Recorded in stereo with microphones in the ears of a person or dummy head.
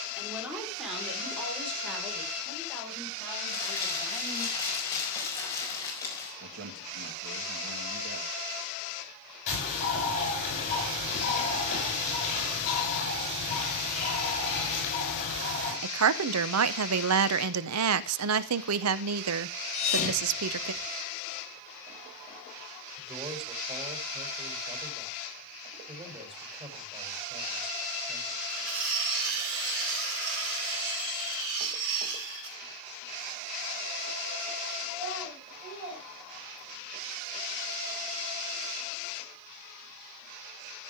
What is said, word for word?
And when I found that you always traveled with ten thousand pounds worth of diamonds, I jumped to my toes and ran you that. A carpenter might have a ladder and an axe, and I think we have neither, said Missus Peterkin. The doors were all carefully doubled up. The windows were covered by the shutters.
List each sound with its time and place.
0.2 s a woman speaking: 10° right (ahead or behind), 3.5 m; by 4.5 s 10° left (ahead or behind), 8.5 m
3.5 s crumpling: 15° left (ahead or behind), 5 m
6.4 s a man speaking: 65° right (ahead or behind), 2.5 m
9.5 s a bird: 40° left (ahead or behind), 7 m
15.8 s a woman speaking: 75° right (ahead or behind), 0.7 m
19.7 s a thud: 35° left (ahead or behind), 2.5 m
23.0 s a man speaking: 25° right (ahead or behind), 3 m
28.4 s cutlery clinking: 75° right (ahead or behind), 2.5 m
34.9 s a child speaking: 5° right (ahead or behind), 7 m